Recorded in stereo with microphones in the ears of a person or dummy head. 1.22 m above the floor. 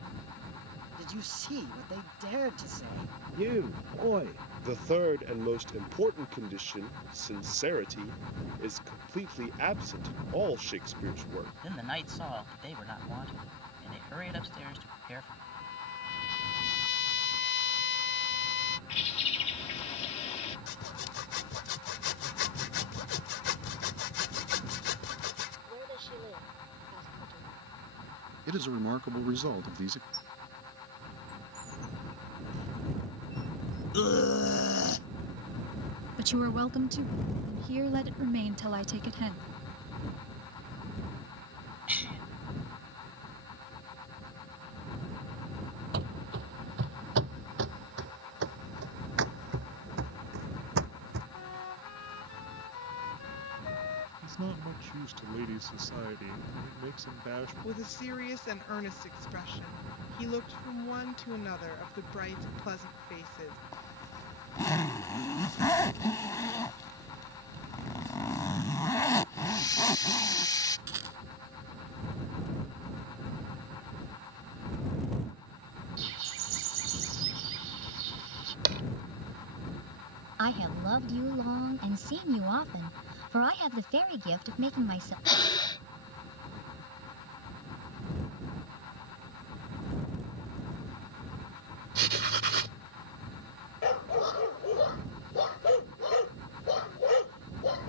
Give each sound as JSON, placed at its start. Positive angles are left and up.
{"t": 1.0, "sound": "a man speaking", "side_deg": -80}
{"t": 3.4, "sound": "a man speaking", "side_deg": -50}
{"t": 4.7, "sound": "a man speaking", "side_deg": -35}
{"t": 11.6, "sound": "a man speaking", "side_deg": -5}
{"t": 15.4, "sound": "a trumpet", "side_deg": 60}
{"t": 18.9, "sound": "a bird", "side_deg": 30}
{"t": 20.7, "sound": "sawing", "side_deg": 65}
{"t": 25.7, "sound": "a woman speaking", "side_deg": -30}
{"t": 28.5, "sound": "a man speaking", "side_deg": -80}
{"t": 30.1, "sound": "a squeak", "side_deg": -35}
{"t": 33.9, "sound": "a scream", "side_deg": 80}
{"t": 36.2, "sound": "a woman speaking", "side_deg": -75}
{"t": 41.9, "sound": "a cough", "side_deg": -10}
{"t": 45.9, "sound": "running footsteps", "side_deg": -55}
{"t": 51.3, "sound": "a flute", "side_deg": 80}
{"t": 54.2, "sound": "a man speaking", "side_deg": -70}
{"t": 57.6, "sound": "a woman speaking", "side_deg": 55}
{"t": 63.7, "sound": "a zipper", "side_deg": 15}
{"t": 69.5, "sound": "a hiss", "side_deg": 15}
{"t": 70.9, "sound": "a rattle", "side_deg": -20}
{"t": 76.0, "sound": "a bird", "side_deg": -75}
{"t": 78.7, "sound": "tapping", "side_deg": -55}
{"t": 80.4, "sound": "a woman speaking", "side_deg": -80}
{"t": 85.2, "sound": "breathing", "side_deg": 20}
{"t": 92.0, "sound": "writing", "side_deg": -55}
{"t": 93.8, "sound": "a dog barking", "side_deg": 75}